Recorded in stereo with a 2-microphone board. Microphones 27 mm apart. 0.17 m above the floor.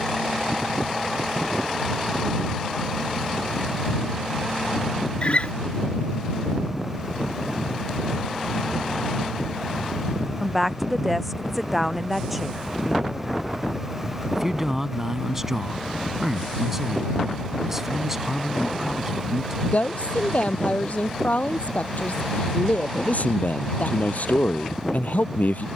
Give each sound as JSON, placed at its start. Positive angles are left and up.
{"t": 5.2, "sound": "a guitar", "side_deg": 50}
{"t": 10.4, "sound": "a woman speaking", "side_deg": -5}
{"t": 14.3, "sound": "a man speaking", "side_deg": -15}
{"t": 19.6, "sound": "a woman speaking", "side_deg": 65}
{"t": 23.0, "sound": "a man speaking", "side_deg": 75}